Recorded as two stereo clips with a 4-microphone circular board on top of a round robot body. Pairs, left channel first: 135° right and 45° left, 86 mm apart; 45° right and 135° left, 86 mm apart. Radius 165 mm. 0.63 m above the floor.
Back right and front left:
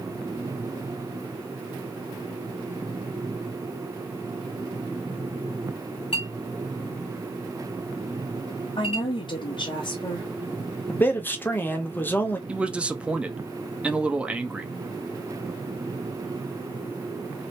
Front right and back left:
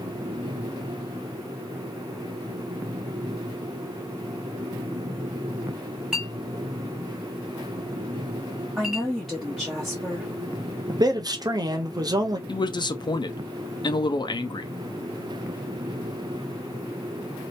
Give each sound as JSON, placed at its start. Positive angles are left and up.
{"t": 6.1, "sound": "a clink", "azimuth_deg": -140, "distance_m": 1.7}
{"t": 8.8, "sound": "a woman speaking", "azimuth_deg": -135, "distance_m": 1.2}
{"t": 10.9, "sound": "a man speaking", "azimuth_deg": 160, "distance_m": 1.2}
{"t": 12.5, "sound": "a man speaking", "azimuth_deg": -30, "distance_m": 0.8}